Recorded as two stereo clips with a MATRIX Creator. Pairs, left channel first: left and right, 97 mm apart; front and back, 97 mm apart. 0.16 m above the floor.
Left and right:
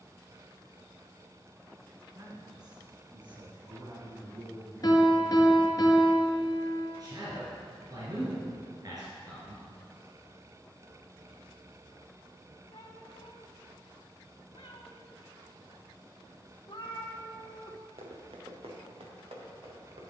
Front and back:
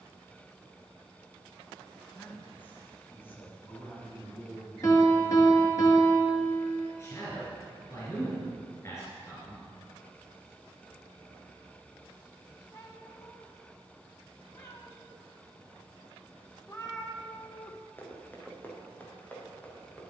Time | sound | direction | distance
2.1 | a man speaking | 65° right | 2.0 m
4.8 | a piano | 50° left | 1.9 m
7.0 | a man speaking | 55° right | 3 m
12.7 | a cat meowing | 55° left | 3 m
18.0 | running footsteps | 70° right | 2.5 m